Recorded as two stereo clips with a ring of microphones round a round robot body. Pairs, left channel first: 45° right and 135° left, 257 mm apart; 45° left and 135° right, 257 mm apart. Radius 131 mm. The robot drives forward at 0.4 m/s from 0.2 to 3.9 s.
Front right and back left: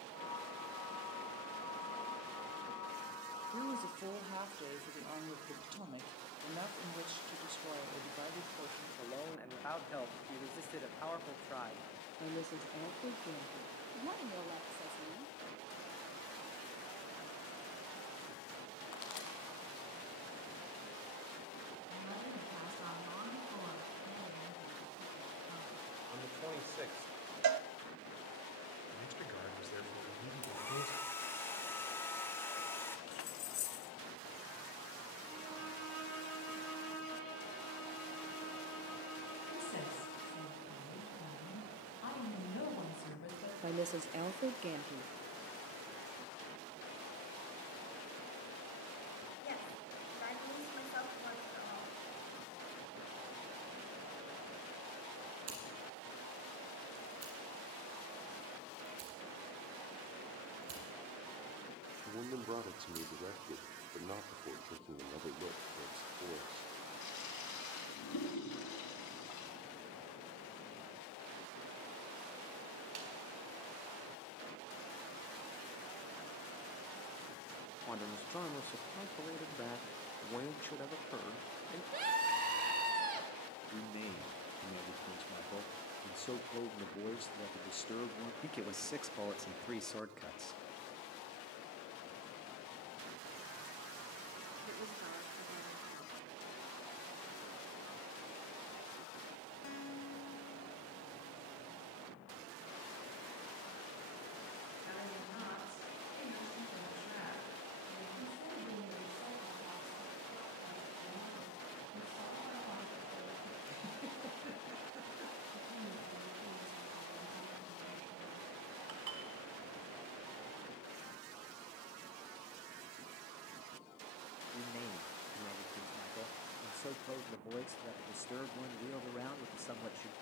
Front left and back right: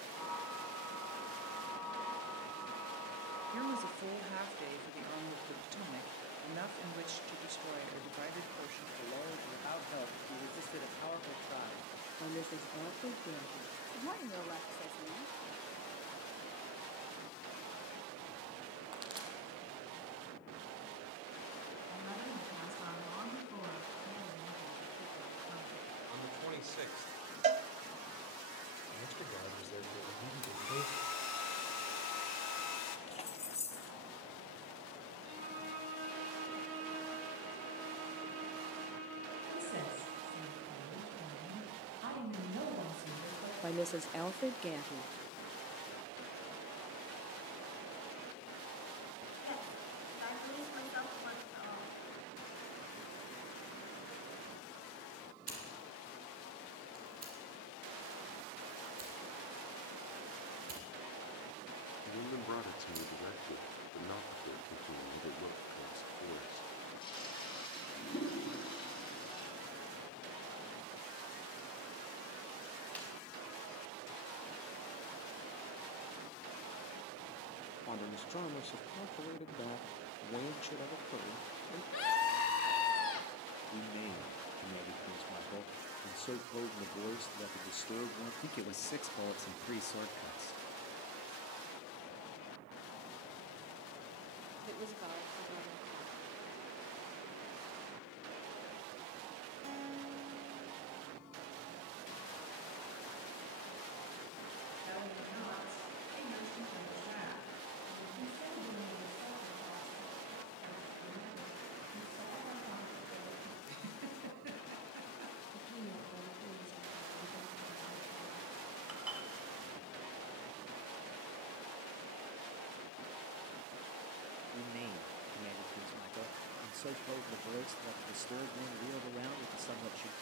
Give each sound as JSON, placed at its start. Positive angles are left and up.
{"t": 3.5, "sound": "a woman speaking", "azimuth_deg": -160, "distance_m": 1.4}
{"t": 9.0, "sound": "a man speaking", "azimuth_deg": 30, "distance_m": 1.0}
{"t": 12.2, "sound": "a woman speaking", "azimuth_deg": -10, "distance_m": 1.3}
{"t": 13.9, "sound": "a woman speaking", "azimuth_deg": 105, "distance_m": 1.1}
{"t": 18.9, "sound": "a pop", "azimuth_deg": -60, "distance_m": 4.0}
{"t": 21.9, "sound": "a woman speaking", "azimuth_deg": 145, "distance_m": 5.0}
{"t": 26.1, "sound": "a man speaking", "azimuth_deg": -145, "distance_m": 2.0}
{"t": 27.4, "sound": "a cowbell", "azimuth_deg": 160, "distance_m": 0.9}
{"t": 28.9, "sound": "a man speaking", "azimuth_deg": -20, "distance_m": 2.5}
{"t": 30.4, "sound": "a hair dryer", "azimuth_deg": 35, "distance_m": 1.8}
{"t": 33.1, "sound": "keys jangling", "azimuth_deg": -20, "distance_m": 1.1}
{"t": 35.2, "sound": "a violin", "azimuth_deg": -135, "distance_m": 9.0}
{"t": 39.5, "sound": "a woman speaking", "azimuth_deg": -85, "distance_m": 5.0}
{"t": 43.6, "sound": "a woman speaking", "azimuth_deg": 135, "distance_m": 0.6}
{"t": 49.4, "sound": "a woman speaking", "azimuth_deg": 5, "distance_m": 3.0}
{"t": 55.5, "sound": "scissors", "azimuth_deg": 170, "distance_m": 6.0}
{"t": 62.1, "sound": "a man speaking", "azimuth_deg": 65, "distance_m": 1.1}
{"t": 67.0, "sound": "a toilet flushing", "azimuth_deg": -25, "distance_m": 4.5}
{"t": 73.0, "sound": "a snare drum", "azimuth_deg": 130, "distance_m": 4.5}
{"t": 77.9, "sound": "a man speaking", "azimuth_deg": 25, "distance_m": 0.7}
{"t": 81.9, "sound": "a scream", "azimuth_deg": 80, "distance_m": 3.5}
{"t": 83.7, "sound": "a man speaking", "azimuth_deg": 0, "distance_m": 0.9}
{"t": 88.4, "sound": "a man speaking", "azimuth_deg": 40, "distance_m": 0.8}
{"t": 94.7, "sound": "a woman speaking", "azimuth_deg": 165, "distance_m": 1.4}
{"t": 99.6, "sound": "a guitar", "azimuth_deg": -70, "distance_m": 1.1}
{"t": 104.8, "sound": "a woman speaking", "azimuth_deg": -80, "distance_m": 4.5}
{"t": 108.2, "sound": "a woman speaking", "azimuth_deg": 165, "distance_m": 4.0}
{"t": 113.7, "sound": "a giggle", "azimuth_deg": -145, "distance_m": 4.0}
{"t": 115.5, "sound": "a woman speaking", "azimuth_deg": 115, "distance_m": 3.0}
{"t": 118.9, "sound": "dishes clattering", "azimuth_deg": 140, "distance_m": 3.0}
{"t": 124.5, "sound": "a man speaking", "azimuth_deg": -115, "distance_m": 0.7}